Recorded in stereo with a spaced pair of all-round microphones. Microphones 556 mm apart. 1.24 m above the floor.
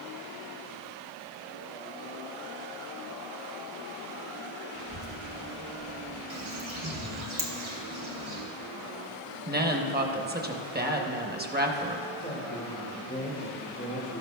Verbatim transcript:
Nan thought that such a bad man as Rafford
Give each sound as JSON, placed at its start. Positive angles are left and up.
{"t": 4.8, "sound": "a child speaking", "side_deg": -85, "distance_m": 3.0}
{"t": 6.3, "sound": "a bird", "side_deg": -80, "distance_m": 1.4}
{"t": 9.5, "sound": "a woman speaking", "side_deg": -20, "distance_m": 0.8}
{"t": 12.2, "sound": "a man speaking", "side_deg": 15, "distance_m": 2.0}